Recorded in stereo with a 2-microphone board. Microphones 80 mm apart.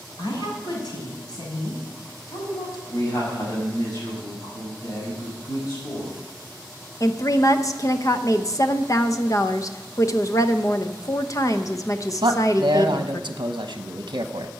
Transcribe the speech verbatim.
I have good tea, said he. Tell me what. We have had a miserable cold day with good sport. In three months, Kennicott made seven thousand dollars, which was rather more than four times as much as society paid him. I don't suppose I should really care for it.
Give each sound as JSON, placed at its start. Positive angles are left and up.
{"t": 0.2, "sound": "a woman speaking", "side_deg": 60, "distance_m": 6.0}
{"t": 2.9, "sound": "a man speaking", "side_deg": 40, "distance_m": 5.5}
{"t": 7.0, "sound": "a woman speaking", "side_deg": 40, "distance_m": 0.9}
{"t": 12.2, "sound": "a man speaking", "side_deg": -65, "distance_m": 0.8}